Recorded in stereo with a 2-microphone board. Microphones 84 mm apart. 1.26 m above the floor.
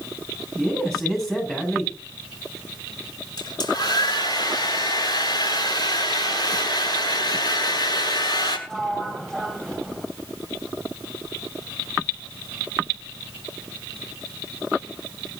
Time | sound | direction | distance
0.6 | a man speaking | 5° left (ahead or behind) | 7.5 m
3.4 | a hair dryer | 60° left (ahead or behind) | 6.5 m
8.7 | a sliding door | 5° left (ahead or behind) | 4 m